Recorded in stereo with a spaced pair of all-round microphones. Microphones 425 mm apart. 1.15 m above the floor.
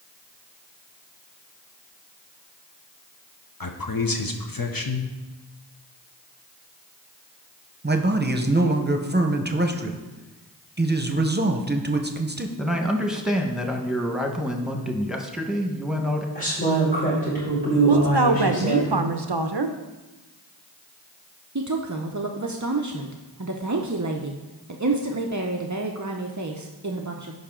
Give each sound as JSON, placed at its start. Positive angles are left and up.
{"t": 3.6, "sound": "a man speaking", "side_deg": 55, "distance_m": 0.8}
{"t": 7.8, "sound": "a man speaking", "side_deg": -25, "distance_m": 0.9}
{"t": 12.6, "sound": "a man speaking", "side_deg": 0, "distance_m": 1.2}
{"t": 16.4, "sound": "a woman speaking", "side_deg": 20, "distance_m": 5.0}
{"t": 17.9, "sound": "a woman speaking", "side_deg": -65, "distance_m": 0.7}
{"t": 21.6, "sound": "a woman speaking", "side_deg": -45, "distance_m": 0.7}